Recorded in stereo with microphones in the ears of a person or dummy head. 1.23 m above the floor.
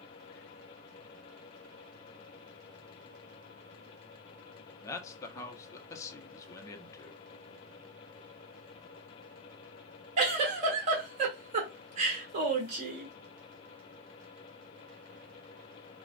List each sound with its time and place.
4.8 s a man speaking: 15° left (ahead or behind), 0.8 m
10.2 s a giggle: 40° right (ahead or behind), 1.1 m